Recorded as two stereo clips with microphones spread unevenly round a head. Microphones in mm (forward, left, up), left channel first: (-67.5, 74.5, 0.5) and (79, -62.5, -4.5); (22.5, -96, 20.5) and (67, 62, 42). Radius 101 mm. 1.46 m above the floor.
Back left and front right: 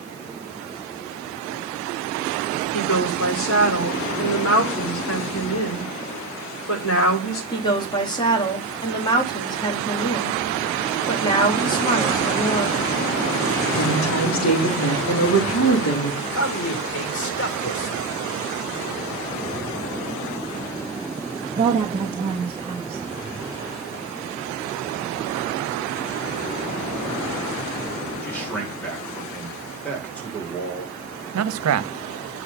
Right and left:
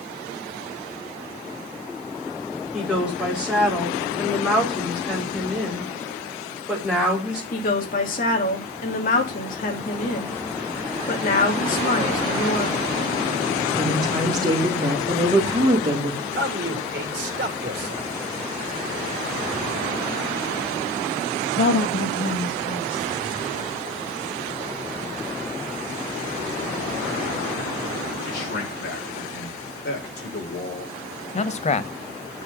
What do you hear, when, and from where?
2.7 s a woman speaking: 160° left, 4 m
7.5 s a woman speaking: 155° right, 3 m
13.7 s a woman speaking: 145° left, 4.5 m
16.3 s a man speaking: 120° left, 3 m
21.6 s a woman speaking: 110° right, 2.0 m
28.2 s a man speaking: 140° right, 6.5 m
31.3 s a man speaking: 55° right, 1.5 m